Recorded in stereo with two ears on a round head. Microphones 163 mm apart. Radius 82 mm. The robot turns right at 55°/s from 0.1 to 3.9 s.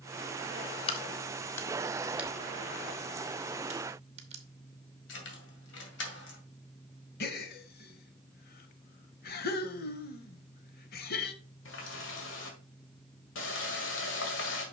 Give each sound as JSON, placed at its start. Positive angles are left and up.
{"t": 0.9, "sound": "a crack", "side_deg": 30, "distance_m": 1.1}
{"t": 5.1, "sound": "keys jangling", "side_deg": 60, "distance_m": 2.0}
{"t": 7.2, "sound": "a gasp", "side_deg": 55, "distance_m": 0.8}
{"t": 11.7, "sound": "a running tap", "side_deg": 75, "distance_m": 1.9}